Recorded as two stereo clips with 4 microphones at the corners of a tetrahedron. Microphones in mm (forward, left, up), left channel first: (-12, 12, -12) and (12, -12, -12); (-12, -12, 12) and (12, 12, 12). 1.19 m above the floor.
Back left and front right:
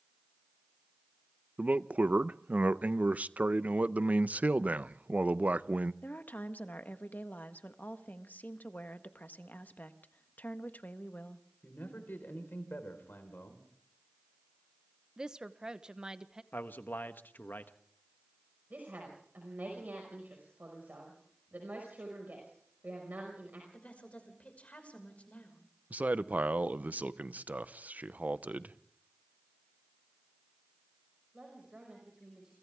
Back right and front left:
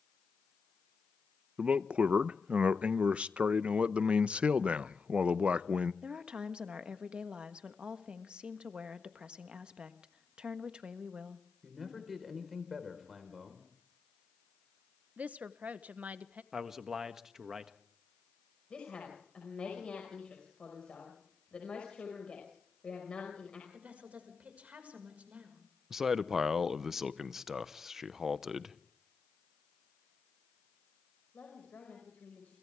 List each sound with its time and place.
1.6 s a man speaking: 5° right, 0.6 m
6.0 s a woman speaking: 100° left, 1.4 m
11.6 s a man speaking: 130° left, 4.5 m
15.2 s a woman speaking: 15° left, 1.1 m
16.5 s a man speaking: 120° left, 1.4 m
18.7 s a woman speaking: 80° right, 5.5 m
23.7 s a woman speaking: 85° left, 5.5 m
25.9 s a man speaking: 35° right, 0.8 m
31.3 s a woman speaking: 105° right, 6 m